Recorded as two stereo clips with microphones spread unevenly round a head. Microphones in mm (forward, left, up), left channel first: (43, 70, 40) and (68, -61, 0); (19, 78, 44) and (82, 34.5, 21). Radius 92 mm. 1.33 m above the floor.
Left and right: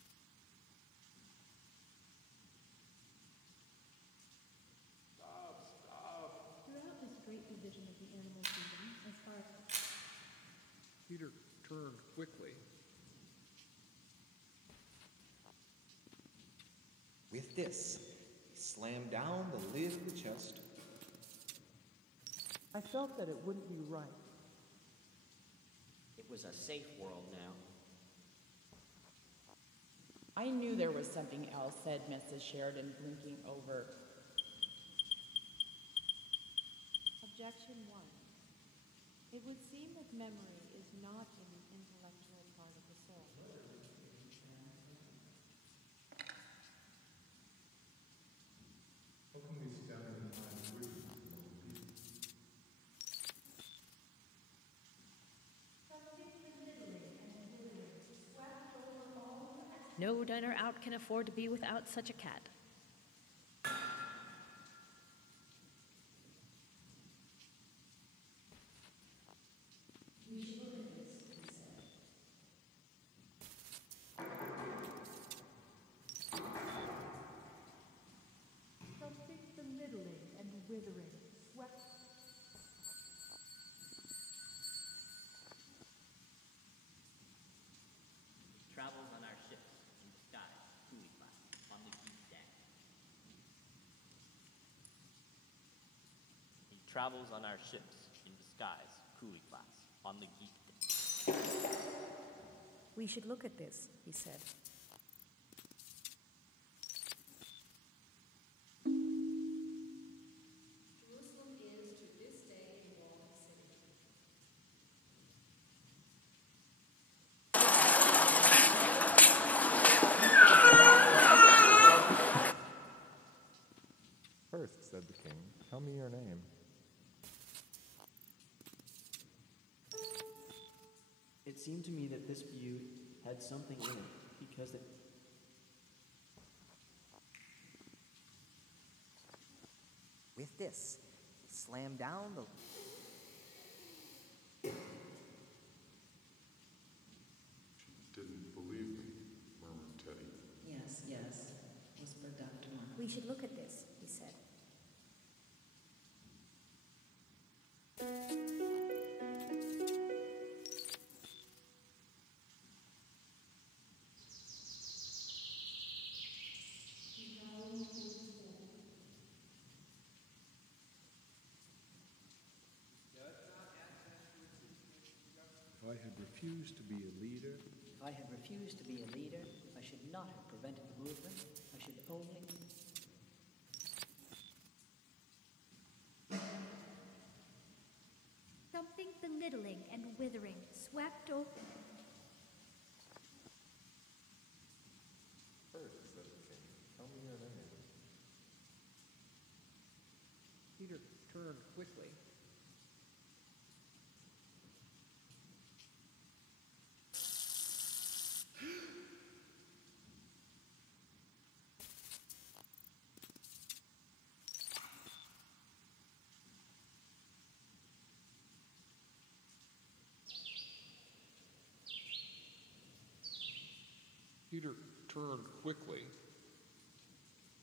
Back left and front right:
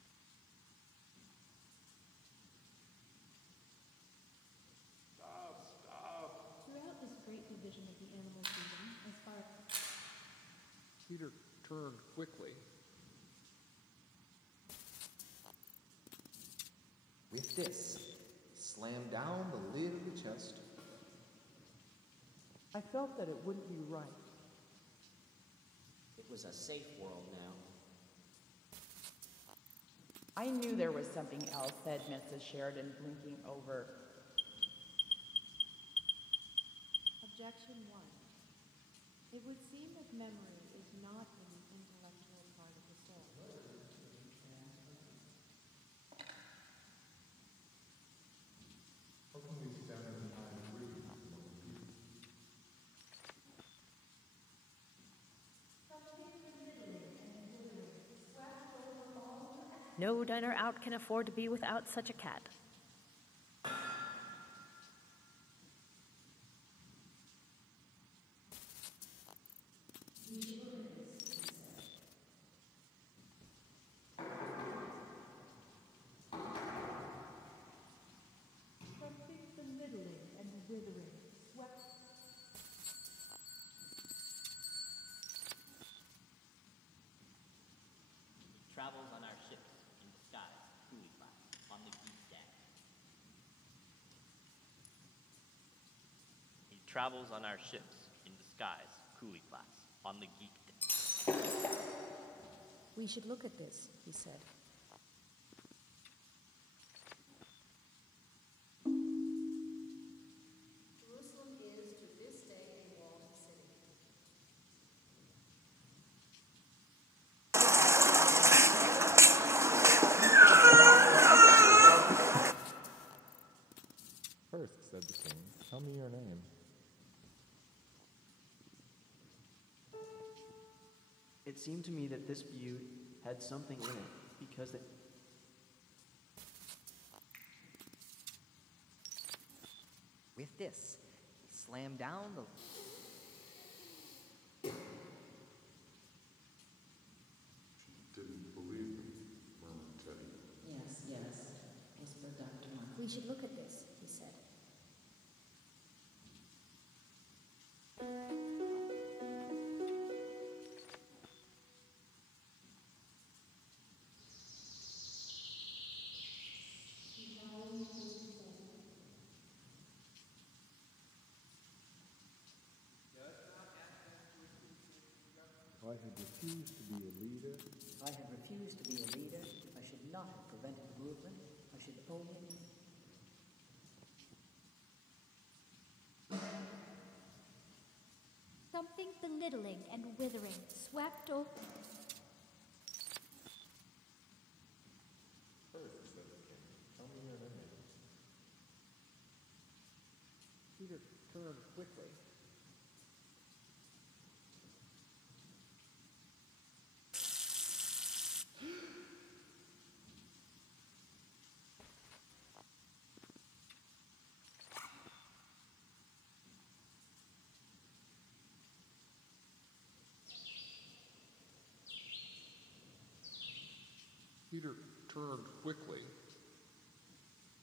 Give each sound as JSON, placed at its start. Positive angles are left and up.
{"t": 5.2, "sound": "a man speaking", "azimuth_deg": 45, "distance_m": 3.5}
{"t": 6.7, "sound": "a woman speaking", "azimuth_deg": 145, "distance_m": 1.3}
{"t": 8.4, "sound": "a camera shutter", "azimuth_deg": -40, "distance_m": 4.0}
{"t": 11.1, "sound": "a man speaking", "azimuth_deg": 115, "distance_m": 0.5}
{"t": 17.3, "sound": "a man speaking", "azimuth_deg": -55, "distance_m": 1.5}
{"t": 20.8, "sound": "a snare drum", "azimuth_deg": -125, "distance_m": 4.0}
{"t": 22.7, "sound": "a woman speaking", "azimuth_deg": -145, "distance_m": 0.7}
{"t": 26.2, "sound": "a man speaking", "azimuth_deg": 0, "distance_m": 2.5}
{"t": 30.4, "sound": "a woman speaking", "azimuth_deg": -125, "distance_m": 0.9}
{"t": 34.4, "sound": "an alarm", "azimuth_deg": 75, "distance_m": 1.1}
{"t": 37.2, "sound": "a woman speaking", "azimuth_deg": -30, "distance_m": 1.4}
{"t": 43.2, "sound": "a man speaking", "azimuth_deg": -85, "distance_m": 5.0}
{"t": 46.1, "sound": "cutlery clinking", "azimuth_deg": -75, "distance_m": 1.2}
{"t": 49.3, "sound": "a man speaking", "azimuth_deg": -125, "distance_m": 6.0}
{"t": 55.9, "sound": "a woman speaking", "azimuth_deg": -145, "distance_m": 10.0}
{"t": 60.0, "sound": "a woman speaking", "azimuth_deg": 70, "distance_m": 0.6}
{"t": 63.6, "sound": "hammering", "azimuth_deg": -100, "distance_m": 3.0}
{"t": 70.2, "sound": "a woman speaking", "azimuth_deg": -20, "distance_m": 9.0}
{"t": 74.2, "sound": "knocking", "azimuth_deg": 175, "distance_m": 7.5}
{"t": 79.0, "sound": "a woman speaking", "azimuth_deg": -165, "distance_m": 1.4}
{"t": 81.8, "sound": "a bell", "azimuth_deg": 165, "distance_m": 9.5}
{"t": 88.5, "sound": "a man speaking", "azimuth_deg": 140, "distance_m": 1.3}
{"t": 91.5, "sound": "crushing", "azimuth_deg": -170, "distance_m": 0.9}
{"t": 96.7, "sound": "a man speaking", "azimuth_deg": 45, "distance_m": 0.9}
{"t": 100.8, "sound": "breaking glass", "azimuth_deg": 85, "distance_m": 5.0}
{"t": 103.0, "sound": "a woman speaking", "azimuth_deg": -5, "distance_m": 0.7}
{"t": 108.8, "sound": "a ringtone", "azimuth_deg": -115, "distance_m": 0.6}
{"t": 111.0, "sound": "a woman speaking", "azimuth_deg": 110, "distance_m": 4.5}
{"t": 117.5, "sound": "a baby crying", "azimuth_deg": 25, "distance_m": 0.6}
{"t": 124.5, "sound": "a man speaking", "azimuth_deg": -5, "distance_m": 0.5}
{"t": 129.9, "sound": "a piano", "azimuth_deg": 180, "distance_m": 3.0}
{"t": 131.5, "sound": "a man speaking", "azimuth_deg": 60, "distance_m": 1.3}
{"t": 133.8, "sound": "a zipper", "azimuth_deg": -25, "distance_m": 0.9}
{"t": 137.3, "sound": "a finger snap", "azimuth_deg": 70, "distance_m": 5.0}
{"t": 140.4, "sound": "a man speaking", "azimuth_deg": -75, "distance_m": 0.6}
{"t": 142.6, "sound": "breathing", "azimuth_deg": 150, "distance_m": 2.5}
{"t": 147.8, "sound": "a man speaking", "azimuth_deg": 10, "distance_m": 3.5}
{"t": 150.6, "sound": "a woman speaking", "azimuth_deg": -65, "distance_m": 3.0}
{"t": 153.0, "sound": "a woman speaking", "azimuth_deg": -10, "distance_m": 2.5}
{"t": 158.0, "sound": "a piano", "azimuth_deg": -50, "distance_m": 1.0}
{"t": 164.2, "sound": "a bird", "azimuth_deg": -120, "distance_m": 4.0}
{"t": 167.1, "sound": "a woman speaking", "azimuth_deg": 130, "distance_m": 7.0}
{"t": 172.9, "sound": "a man speaking", "azimuth_deg": 160, "distance_m": 3.5}
{"t": 175.7, "sound": "a man speaking", "azimuth_deg": -105, "distance_m": 0.9}
{"t": 177.9, "sound": "a man speaking", "azimuth_deg": 15, "distance_m": 2.5}
{"t": 182.5, "sound": "a squeak", "azimuth_deg": -25, "distance_m": 1.5}
{"t": 186.3, "sound": "a snare drum", "azimuth_deg": -45, "distance_m": 10.0}
{"t": 188.7, "sound": "a woman speaking", "azimuth_deg": 130, "distance_m": 0.7}
{"t": 191.6, "sound": "a snare drum", "azimuth_deg": 155, "distance_m": 6.0}
{"t": 195.7, "sound": "a man speaking", "azimuth_deg": 175, "distance_m": 2.5}
{"t": 200.8, "sound": "a man speaking", "azimuth_deg": -90, "distance_m": 0.6}
{"t": 207.1, "sound": "a running tap", "azimuth_deg": 55, "distance_m": 0.5}
{"t": 208.5, "sound": "a gasp", "azimuth_deg": -80, "distance_m": 1.9}
{"t": 214.7, "sound": "a zipper", "azimuth_deg": 115, "distance_m": 1.9}
{"t": 220.3, "sound": "a bird", "azimuth_deg": -150, "distance_m": 0.9}
{"t": 224.5, "sound": "a man speaking", "azimuth_deg": -40, "distance_m": 1.0}